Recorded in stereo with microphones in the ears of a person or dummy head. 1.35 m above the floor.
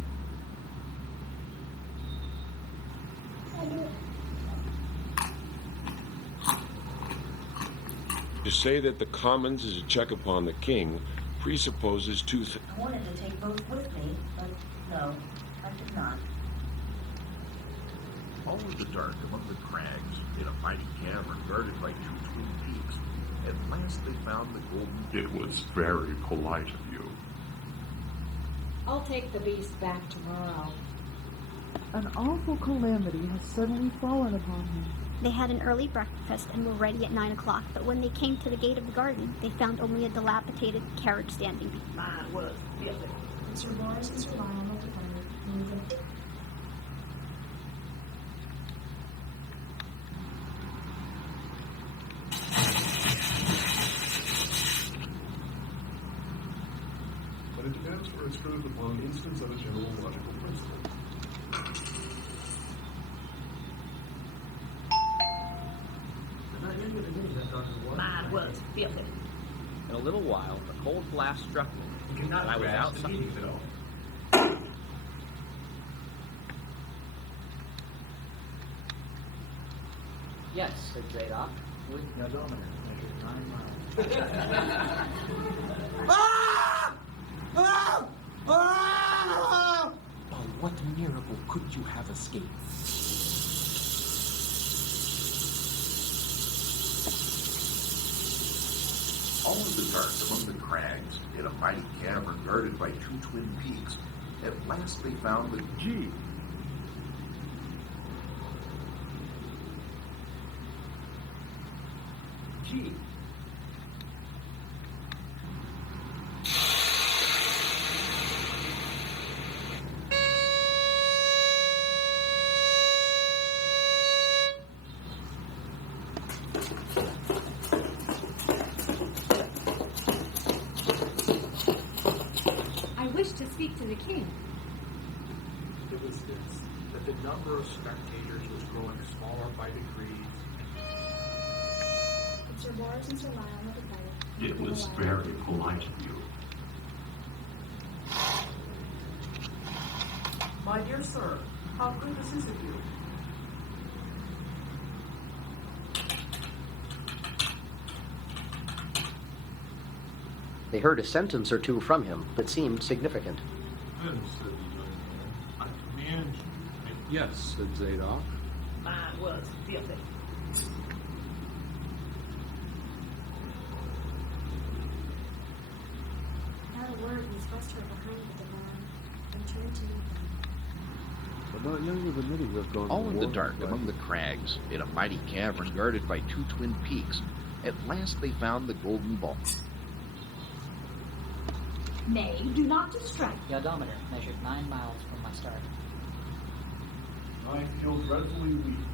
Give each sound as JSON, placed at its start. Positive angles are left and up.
{"t": 3.3, "sound": "a child speaking", "side_deg": -65, "distance_m": 3.5}
{"t": 5.2, "sound": "chewing", "side_deg": 65, "distance_m": 2.5}
{"t": 8.4, "sound": "a man speaking", "side_deg": 40, "distance_m": 0.7}
{"t": 12.7, "sound": "a woman speaking", "side_deg": -40, "distance_m": 4.0}
{"t": 18.5, "sound": "a man speaking", "side_deg": 75, "distance_m": 1.4}
{"t": 25.1, "sound": "a man speaking", "side_deg": 5, "distance_m": 1.3}
{"t": 28.9, "sound": "a woman speaking", "side_deg": 60, "distance_m": 2.5}
{"t": 31.9, "sound": "a woman speaking", "side_deg": 15, "distance_m": 0.8}
{"t": 35.2, "sound": "a woman speaking", "side_deg": 70, "distance_m": 0.7}
{"t": 41.9, "sound": "a woman speaking", "side_deg": 20, "distance_m": 2.5}
{"t": 43.5, "sound": "a woman speaking", "side_deg": -65, "distance_m": 6.5}
{"t": 45.9, "sound": "a cowbell", "side_deg": -65, "distance_m": 1.8}
{"t": 52.3, "sound": "crumpling", "side_deg": 85, "distance_m": 9.0}
{"t": 57.6, "sound": "a man speaking", "side_deg": 70, "distance_m": 4.5}
{"t": 61.5, "sound": "a dropped coin", "side_deg": 80, "distance_m": 6.5}
{"t": 64.9, "sound": "a doorbell", "side_deg": 15, "distance_m": 2.0}
{"t": 66.5, "sound": "a man speaking", "side_deg": 80, "distance_m": 9.0}
{"t": 67.9, "sound": "a woman speaking", "side_deg": 85, "distance_m": 1.8}
{"t": 69.9, "sound": "a man speaking", "side_deg": 65, "distance_m": 0.6}
{"t": 72.1, "sound": "a man speaking", "side_deg": 65, "distance_m": 9.0}
{"t": 74.3, "sound": "a gunshot", "side_deg": 15, "distance_m": 2.0}
{"t": 80.5, "sound": "a man speaking", "side_deg": -30, "distance_m": 2.5}
{"t": 82.2, "sound": "a man speaking", "side_deg": 75, "distance_m": 1.8}
{"t": 84.0, "sound": "laughter", "side_deg": 60, "distance_m": 4.5}
{"t": 86.1, "sound": "a scream", "side_deg": -70, "distance_m": 2.5}
{"t": 90.3, "sound": "a man speaking", "side_deg": 25, "distance_m": 1.4}
{"t": 92.6, "sound": "a running tap", "side_deg": -85, "distance_m": 4.0}
{"t": 99.4, "sound": "a man speaking", "side_deg": 60, "distance_m": 3.0}
{"t": 105.7, "sound": "a man speaking", "side_deg": -10, "distance_m": 0.8}
{"t": 112.6, "sound": "a man speaking", "side_deg": 75, "distance_m": 6.0}
{"t": 116.4, "sound": "a hiss", "side_deg": 35, "distance_m": 1.6}
{"t": 120.1, "sound": "a violin", "side_deg": -65, "distance_m": 1.0}
{"t": 126.3, "sound": "running footsteps", "side_deg": 75, "distance_m": 6.0}
{"t": 133.0, "sound": "a woman speaking", "side_deg": 50, "distance_m": 1.9}
{"t": 135.9, "sound": "a man speaking", "side_deg": 65, "distance_m": 5.5}
{"t": 140.8, "sound": "a violin", "side_deg": 85, "distance_m": 7.5}
{"t": 142.5, "sound": "a woman speaking", "side_deg": 70, "distance_m": 5.5}
{"t": 144.4, "sound": "a man speaking", "side_deg": 85, "distance_m": 9.0}
{"t": 148.1, "sound": "a rattle", "side_deg": -15, "distance_m": 2.5}
{"t": 150.6, "sound": "a woman speaking", "side_deg": 65, "distance_m": 5.5}
{"t": 155.9, "sound": "typing on a keyboard", "side_deg": 80, "distance_m": 8.0}
{"t": 160.7, "sound": "a man speaking", "side_deg": 0, "distance_m": 1.0}
{"t": 164.0, "sound": "a man speaking", "side_deg": 75, "distance_m": 6.5}
{"t": 167.1, "sound": "a man speaking", "side_deg": -60, "distance_m": 0.7}
{"t": 168.8, "sound": "a woman speaking", "side_deg": 40, "distance_m": 2.5}
{"t": 170.5, "sound": "cutlery clinking", "side_deg": 20, "distance_m": 3.5}
{"t": 176.7, "sound": "a woman speaking", "side_deg": -65, "distance_m": 4.0}
{"t": 181.5, "sound": "a man speaking", "side_deg": 20, "distance_m": 0.6}
{"t": 182.9, "sound": "a man speaking", "side_deg": 10, "distance_m": 0.5}
{"t": 189.4, "sound": "cutlery clinking", "side_deg": 60, "distance_m": 7.0}
{"t": 192.1, "sound": "a woman speaking", "side_deg": 65, "distance_m": 2.0}
{"t": 193.5, "sound": "a man speaking", "side_deg": -35, "distance_m": 1.6}
{"t": 197.4, "sound": "a man speaking", "side_deg": 85, "distance_m": 8.5}